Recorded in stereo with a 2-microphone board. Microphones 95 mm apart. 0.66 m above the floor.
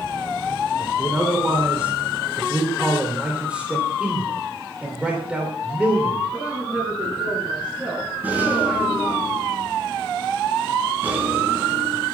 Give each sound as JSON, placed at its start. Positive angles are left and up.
{"t": 0.8, "sound": "a man speaking", "side_deg": -15, "distance_m": 2.5}
{"t": 6.3, "sound": "a woman speaking", "side_deg": -15, "distance_m": 8.0}
{"t": 8.2, "sound": "a rattle", "side_deg": -20, "distance_m": 6.0}